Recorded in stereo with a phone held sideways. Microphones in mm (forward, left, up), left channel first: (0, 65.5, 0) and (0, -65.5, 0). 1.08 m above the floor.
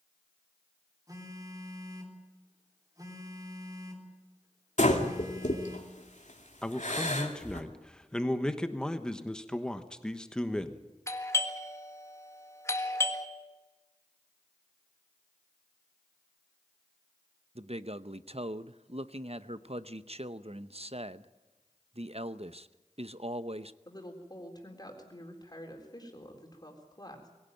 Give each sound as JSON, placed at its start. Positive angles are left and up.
{"t": 1.1, "sound": "a phone buzzing", "side_deg": -25, "distance_m": 3.5}
{"t": 4.8, "sound": "breathing", "side_deg": 70, "distance_m": 2.5}
{"t": 6.6, "sound": "a man speaking", "side_deg": 5, "distance_m": 1.2}
{"t": 11.1, "sound": "a doorbell", "side_deg": 20, "distance_m": 1.8}
{"t": 17.6, "sound": "a man speaking", "side_deg": -50, "distance_m": 0.7}
{"t": 23.9, "sound": "a woman speaking", "side_deg": 30, "distance_m": 4.0}